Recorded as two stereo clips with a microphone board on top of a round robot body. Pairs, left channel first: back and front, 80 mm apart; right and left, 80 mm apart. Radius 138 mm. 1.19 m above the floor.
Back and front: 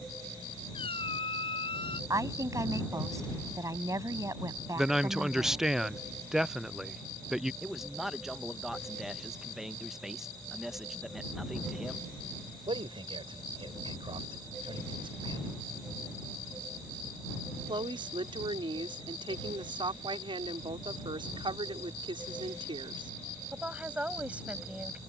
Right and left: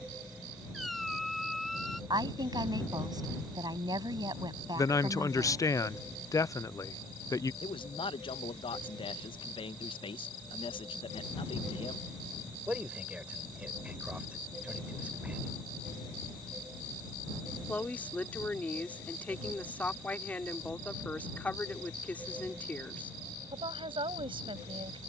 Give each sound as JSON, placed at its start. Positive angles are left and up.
{"t": 0.7, "sound": "a squeak", "azimuth_deg": 180}
{"t": 2.1, "sound": "a woman speaking", "azimuth_deg": 50}
{"t": 4.8, "sound": "a man speaking", "azimuth_deg": -80}
{"t": 7.6, "sound": "a man speaking", "azimuth_deg": -85}
{"t": 12.7, "sound": "a man speaking", "azimuth_deg": 15}
{"t": 17.7, "sound": "a woman speaking", "azimuth_deg": -20}
{"t": 23.5, "sound": "a woman speaking", "azimuth_deg": 75}